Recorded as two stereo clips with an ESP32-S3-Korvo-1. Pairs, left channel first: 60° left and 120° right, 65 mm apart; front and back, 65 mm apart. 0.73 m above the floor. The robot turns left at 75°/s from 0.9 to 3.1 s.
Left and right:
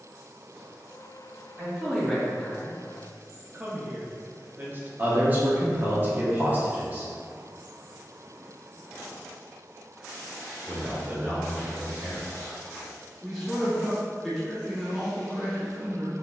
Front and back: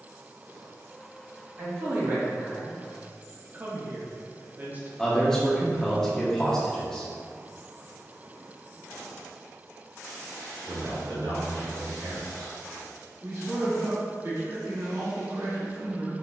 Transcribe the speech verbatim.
I fully recognize. Come here. Others were compelled to give hostages. What about the knowledge of their parents? We sort of got, expecting an awful crash of thunder.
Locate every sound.
1.6 s a man speaking: 170° right, 1.3 m; by 2.8 s 100° left, 1.3 m
3.5 s a woman speaking: 150° right, 0.7 m
5.0 s a man speaking: 80° right, 0.6 m
10.7 s a man speaking: 170° right, 1.7 m
13.2 s a man speaking: 150° left, 1.3 m